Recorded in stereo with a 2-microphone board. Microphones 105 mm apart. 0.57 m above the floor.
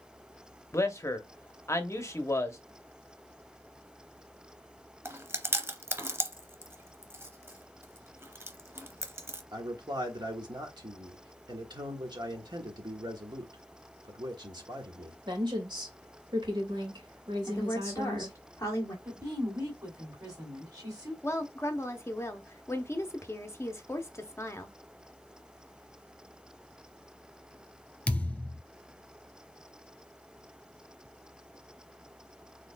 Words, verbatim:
Bless her. I knew she was. I replied that I was not too weak, in a tone which I intended to be resolute, but which inspired me. Vengeance, repeated Link, raising and the his eyebrows. Starved, Holly went. But being weak with imprisonment, she soon... Well, grumble as he will, when Venus appears, he is forced to smile.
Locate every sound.
0.7 s a man speaking: 25° left (ahead or behind), 0.7 m
5.0 s chewing: 25° right (ahead or behind), 0.6 m
9.5 s a man speaking: 45° right (ahead or behind), 1.1 m
15.3 s a woman speaking: 50° right (ahead or behind), 1.9 m
17.5 s a woman speaking: 30° left (ahead or behind), 1.5 m
19.1 s a woman speaking: 35° right (ahead or behind), 2.0 m
21.2 s a woman speaking: 25° left (ahead or behind), 0.6 m
28.1 s a thud: 10° left (ahead or behind), 0.8 m